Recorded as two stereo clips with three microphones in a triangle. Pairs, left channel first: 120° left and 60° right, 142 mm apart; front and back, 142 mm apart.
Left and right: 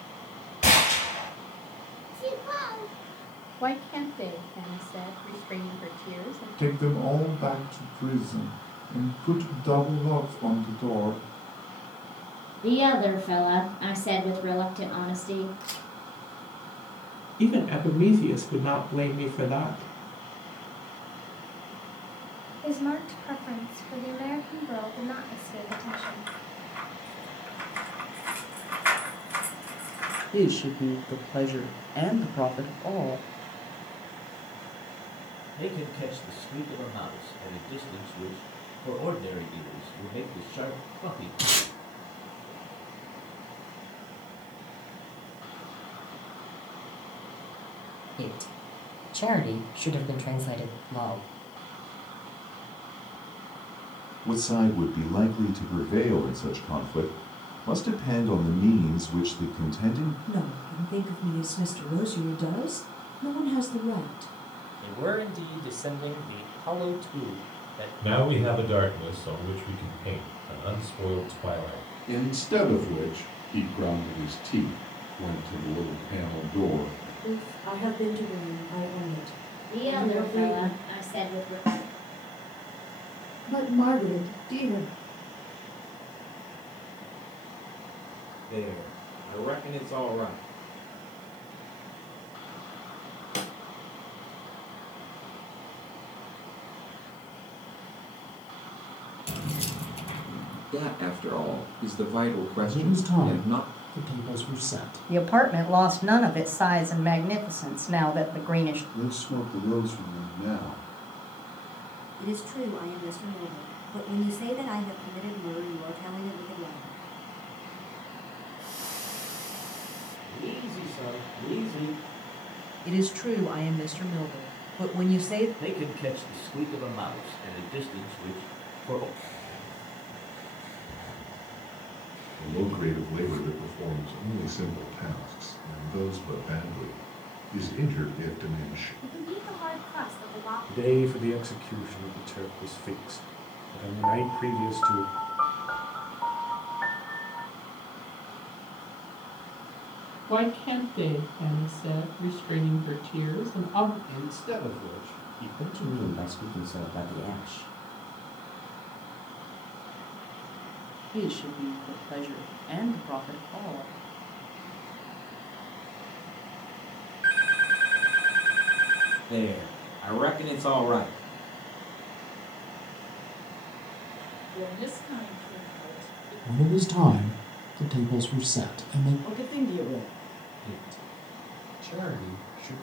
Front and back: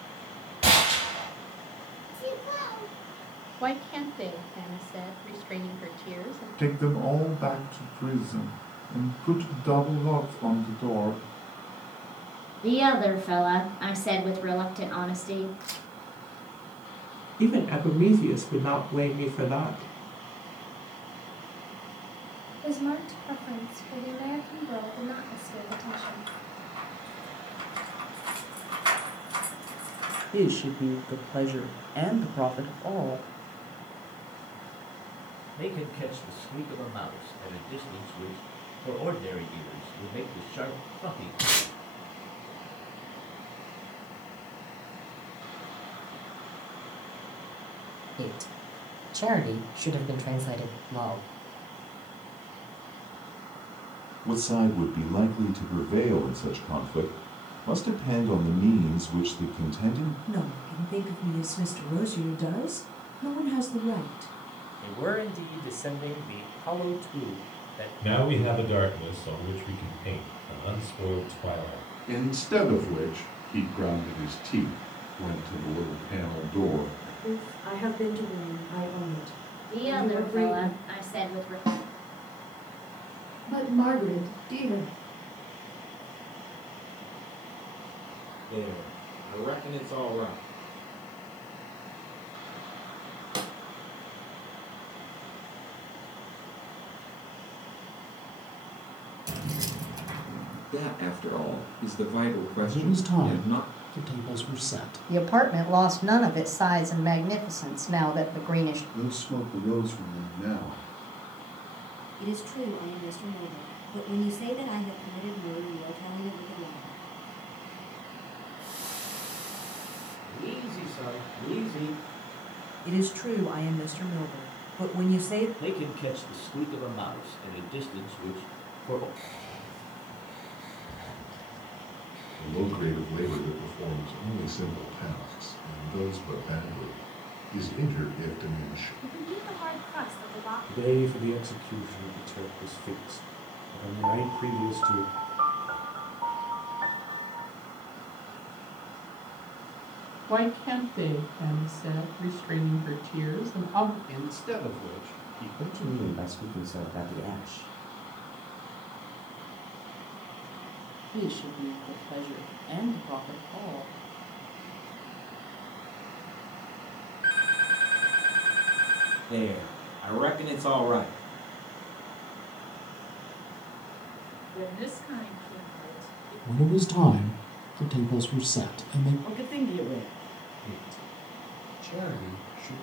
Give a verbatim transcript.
Why can't they? Hannah said, restraining her tears. Take them all back to prison and put double locks on the door. The other fella, I said with reluctant honesty. Even Epimetheus would not blame me for that. His marked preference for the American girl did not escape attention. His should be the pleasure and the profit of all. They can catch the squeak of a mouse at a distance which, for ordinary ears, would make the sharp clucking. Eight. Charity should have been translated love. What side would be likely to prevail in such conflict must depend on the means which the contending... No one can think of me as Mister Rosier does. No one has the right. They were indeed descending the hollow tube that... Now we have a darkness on which we can paint an unspoiled twilight. Instead of which, he grounded his teeth, went to the little panel door. If I have been to blame, I own it. The other fella, I said with regret. But Margaret, dear. There. I reckon it's all right. That, after all, is the vital question. It was time. Not the tables were set. The apartment lost none of its size and magnificence now that the greenish... Let's smoke the rose from them now. It is true I am Mister Mulder, but when you say that I have committed murder, you are telling a wicked lie. Easy, son, easy. It is true I am Mister Mulder, but when you say... They can catch the squeak of a mouse at a distance which... for a low grade of labor that performs only simple tasks, and does but badly, is injured if diminished. You can beat the hard crust of the rock. The day for the execution of the Turk was fixed, but on the night previous to it, why can't they, Hannah said, restraining her tears, and um, instead of which, he what do you mean by speaking so about the ash? His should be the pleasure and the profit of all. There. I reckon it's all right. When this time came out, when it was time, the tables were set, and they... Okay, thing to get rid. Charity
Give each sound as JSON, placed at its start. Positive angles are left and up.
{"t": 0.6, "sound": "a gunshot", "azimuth_deg": 135, "distance_m": 3.5}
{"t": 2.1, "sound": "a child speaking", "azimuth_deg": 25, "distance_m": 1.6}
{"t": 3.6, "sound": "a woman speaking", "azimuth_deg": 110, "distance_m": 0.9}
{"t": 6.6, "sound": "a man speaking", "azimuth_deg": 75, "distance_m": 3.0}
{"t": 12.6, "sound": "a woman speaking", "azimuth_deg": 90, "distance_m": 3.0}
{"t": 15.6, "sound": "a crack", "azimuth_deg": 110, "distance_m": 3.0}
{"t": 17.4, "sound": "a woman speaking", "azimuth_deg": 115, "distance_m": 2.0}
{"t": 22.6, "sound": "a woman speaking", "azimuth_deg": -170, "distance_m": 1.5}
{"t": 25.7, "sound": "keys jangling", "azimuth_deg": -130, "distance_m": 1.5}
{"t": 30.3, "sound": "a woman speaking", "azimuth_deg": 140, "distance_m": 1.0}
{"t": 35.6, "sound": "a man speaking", "azimuth_deg": 80, "distance_m": 3.5}
{"t": 41.4, "sound": "tape being pulled", "azimuth_deg": -75, "distance_m": 2.0}
{"t": 48.2, "sound": "a man speaking", "azimuth_deg": 140, "distance_m": 1.2}
{"t": 54.2, "sound": "a man speaking", "azimuth_deg": 165, "distance_m": 1.6}
{"t": 60.3, "sound": "a woman speaking", "azimuth_deg": 70, "distance_m": 3.5}
{"t": 64.8, "sound": "a man speaking", "azimuth_deg": -50, "distance_m": 1.0}
{"t": 68.0, "sound": "a man speaking", "azimuth_deg": -15, "distance_m": 3.0}
{"t": 72.1, "sound": "a man speaking", "azimuth_deg": 85, "distance_m": 3.0}
{"t": 77.2, "sound": "a woman speaking", "azimuth_deg": 80, "distance_m": 3.5}
{"t": 79.7, "sound": "a woman speaking", "azimuth_deg": 100, "distance_m": 3.0}
{"t": 81.7, "sound": "a snare drum", "azimuth_deg": -130, "distance_m": 0.7}
{"t": 83.5, "sound": "a woman speaking", "azimuth_deg": 75, "distance_m": 3.0}
{"t": 88.5, "sound": "a man speaking", "azimuth_deg": 135, "distance_m": 3.0}
{"t": 93.3, "sound": "a snare drum", "azimuth_deg": 130, "distance_m": 0.9}
{"t": 99.3, "sound": "keys jangling", "azimuth_deg": 130, "distance_m": 1.0}
{"t": 100.7, "sound": "a man speaking", "azimuth_deg": -15, "distance_m": 2.0}
{"t": 102.6, "sound": "a man speaking", "azimuth_deg": -90, "distance_m": 1.4}
{"t": 105.1, "sound": "a woman speaking", "azimuth_deg": -130, "distance_m": 1.2}
{"t": 108.9, "sound": "a man speaking", "azimuth_deg": 85, "distance_m": 3.0}
{"t": 112.2, "sound": "a woman speaking", "azimuth_deg": 10, "distance_m": 1.7}
{"t": 118.6, "sound": "frying", "azimuth_deg": 135, "distance_m": 3.0}
{"t": 120.3, "sound": "a man speaking", "azimuth_deg": 80, "distance_m": 3.5}
{"t": 122.8, "sound": "a woman speaking", "azimuth_deg": -130, "distance_m": 1.2}
{"t": 125.6, "sound": "a man speaking", "azimuth_deg": 10, "distance_m": 1.5}
{"t": 129.2, "sound": "whispering", "azimuth_deg": 85, "distance_m": 1.3}
{"t": 132.4, "sound": "a man speaking", "azimuth_deg": -40, "distance_m": 2.5}
{"t": 139.0, "sound": "a woman speaking", "azimuth_deg": 85, "distance_m": 1.7}
{"t": 140.7, "sound": "a man speaking", "azimuth_deg": -155, "distance_m": 1.1}
{"t": 144.0, "sound": "a piano", "azimuth_deg": -160, "distance_m": 0.7}
{"t": 150.3, "sound": "a woman speaking", "azimuth_deg": 120, "distance_m": 1.4}
{"t": 154.1, "sound": "a man speaking", "azimuth_deg": 95, "distance_m": 3.0}
{"t": 155.6, "sound": "a man speaking", "azimuth_deg": 130, "distance_m": 1.1}
{"t": 161.1, "sound": "a woman speaking", "azimuth_deg": -145, "distance_m": 1.3}
{"t": 167.2, "sound": "a phone ringing", "azimuth_deg": -120, "distance_m": 1.8}
{"t": 169.3, "sound": "a man speaking", "azimuth_deg": 155, "distance_m": 1.9}
{"t": 174.5, "sound": "a woman speaking", "azimuth_deg": 80, "distance_m": 3.5}
{"t": 176.4, "sound": "a man speaking", "azimuth_deg": -30, "distance_m": 1.3}
{"t": 179.2, "sound": "a man speaking", "azimuth_deg": 70, "distance_m": 1.4}
{"t": 180.6, "sound": "a man speaking", "azimuth_deg": -15, "distance_m": 3.0}